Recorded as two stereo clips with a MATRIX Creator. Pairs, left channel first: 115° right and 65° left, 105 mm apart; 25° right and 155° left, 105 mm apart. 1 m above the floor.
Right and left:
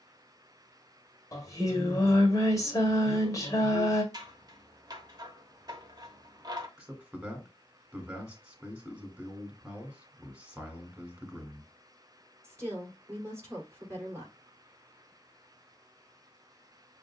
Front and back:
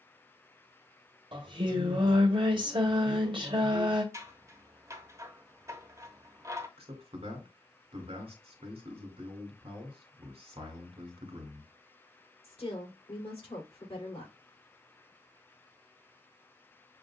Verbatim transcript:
You are my sunshine. Except for that, the vast spaces of the old palace were silent as the grave. Still, we must hope for better luck.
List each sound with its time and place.
1.3 s singing: 165° right, 1.5 m
4.1 s scissors: 105° left, 1.0 m
6.8 s a man speaking: 145° left, 2.0 m
12.4 s a woman speaking: 5° left, 3.5 m